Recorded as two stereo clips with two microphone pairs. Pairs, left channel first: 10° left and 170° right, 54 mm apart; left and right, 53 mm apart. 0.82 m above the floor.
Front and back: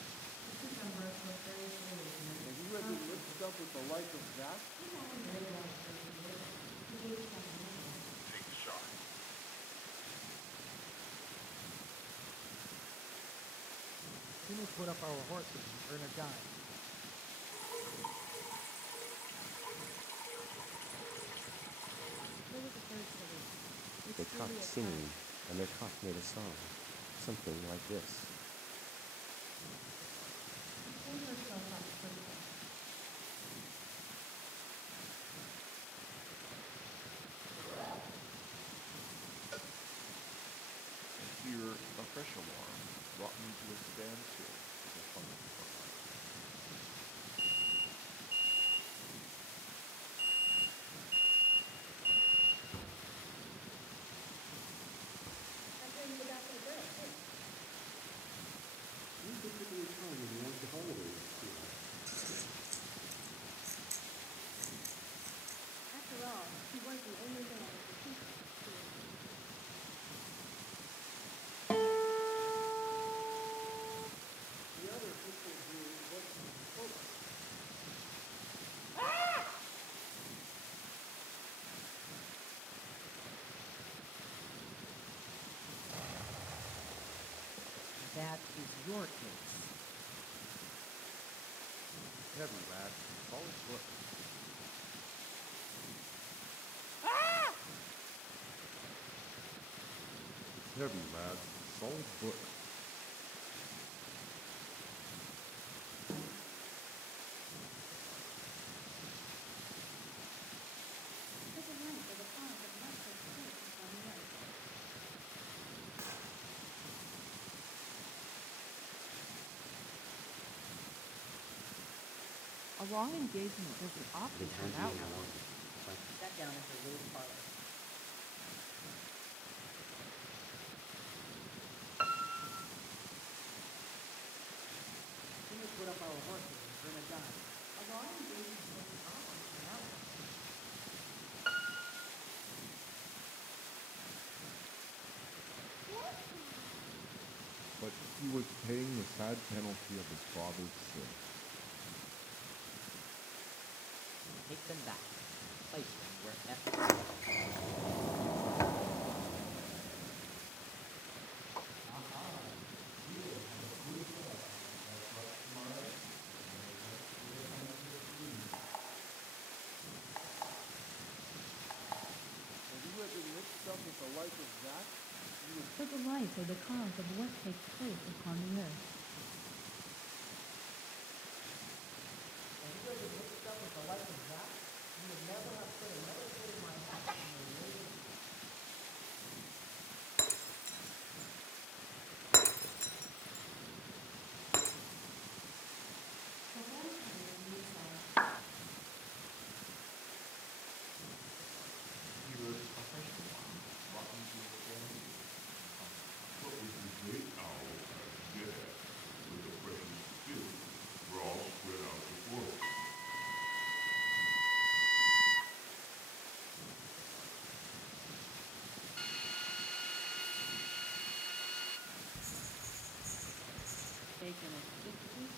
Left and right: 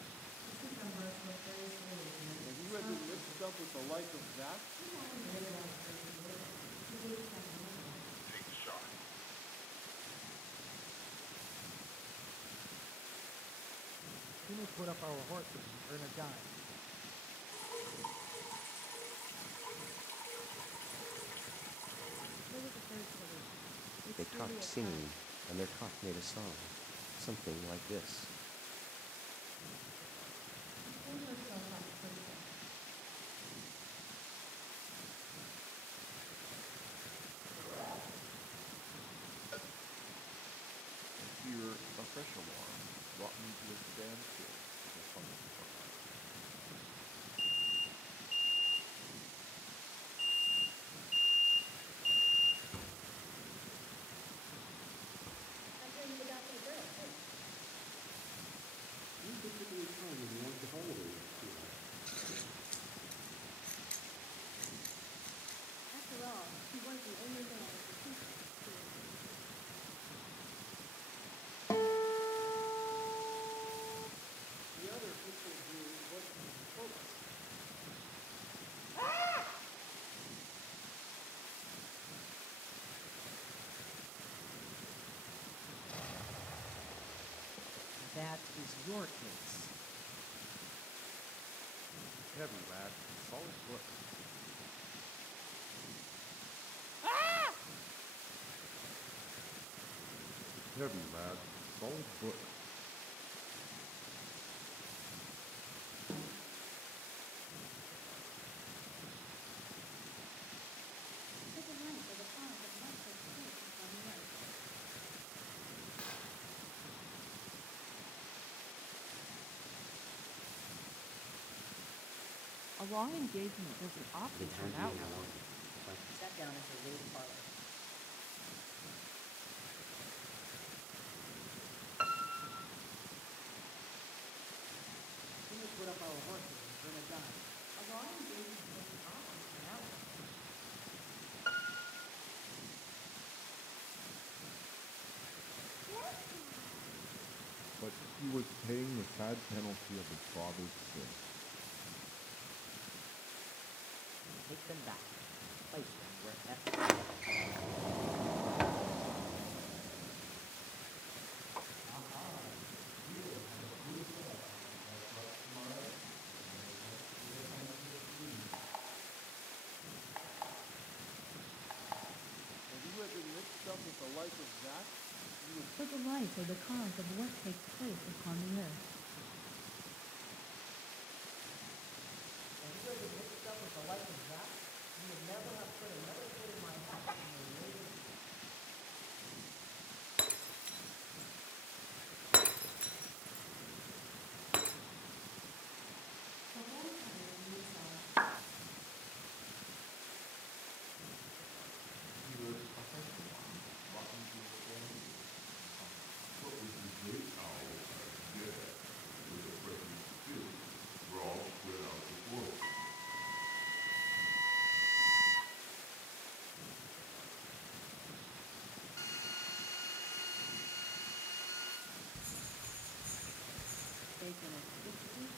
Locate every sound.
0.5 s a woman speaking: 65° right, 8.5 m; by 3.4 s 55° right, 7.5 m
2.4 s a man speaking: 10° right, 1.5 m
4.8 s a woman speaking: 65° right, 6 m
8.3 s a man speaking: 50° left, 0.7 m
14.5 s a man speaking: 90° right, 0.8 m
17.5 s dripping: 50° left, 1.9 m
22.5 s a woman speaking: 50° left, 0.9 m
24.2 s a man speaking: straight behind, 0.6 m
30.9 s a woman speaking: 95° right, 5.5 m
37.5 s a zipper: 105° right, 4.5 m
39.5 s a cowbell: 110° left, 0.9 m
41.2 s a man speaking: 85° right, 1.1 m
47.4 s an alarm: 175° right, 1.9 m
52.7 s a thud: 10° left, 3.5 m
55.8 s a woman speaking: 30° right, 3.5 m
59.2 s a man speaking: 125° right, 2 m
62.1 s scissors: 160° left, 4 m
65.9 s a woman speaking: 80° left, 1.7 m
71.7 s a guitar: 70° left, 1.0 m
74.7 s a woman speaking: 10° right, 3 m
79.0 s a scream: 60° left, 4 m
85.8 s an explosion: 140° left, 0.7 m
88.0 s a man speaking: 30° left, 1.1 m
92.2 s a man speaking: 175° left, 0.8 m
97.0 s a scream: 30° right, 1.1 m
100.6 s a man speaking: 75° right, 1.1 m
106.1 s a snare drum: 150° right, 7 m
111.5 s a woman speaking: 140° right, 2.5 m
116.0 s a gunshot: 155° left, 2 m
122.8 s a woman speaking: 150° right, 0.7 m
124.3 s a man speaking: 50° right, 2 m
126.1 s a man speaking: 60° left, 2.5 m
132.0 s a piano: 140° right, 0.6 m
135.5 s a man speaking: 120° right, 2 m
137.8 s a woman speaking: 150° left, 4.5 m
141.5 s a piano: 105° left, 0.8 m
145.9 s a child speaking: 160° left, 1.3 m
147.8 s a man speaking: 125° left, 0.7 m
154.5 s a man speaking: 65° right, 1.1 m
156.7 s a sliding door: 10° right, 0.6 m
161.8 s a man speaking: 125° right, 7.5 m
168.5 s an alarm clock: 35° right, 4 m
172.7 s a man speaking: 170° left, 1.2 m
175.8 s a woman speaking: 40° left, 1.0 m
182.6 s a man speaking: 25° left, 4 m
186.9 s a sneeze: 120° left, 1.7 m
190.2 s breaking glass: 25° right, 0.8 m
196.5 s a woman speaking: 135° right, 6 m
198.2 s a clap: 45° right, 0.5 m
202.0 s a man speaking: 105° left, 5 m
206.4 s a man speaking: 85° right, 7 m
212.6 s a trumpet: 65° right, 1.2 m
219.0 s a drill: 80° left, 3 m
222.2 s writing: 150° right, 6 m
224.2 s a woman speaking: 95° right, 1.5 m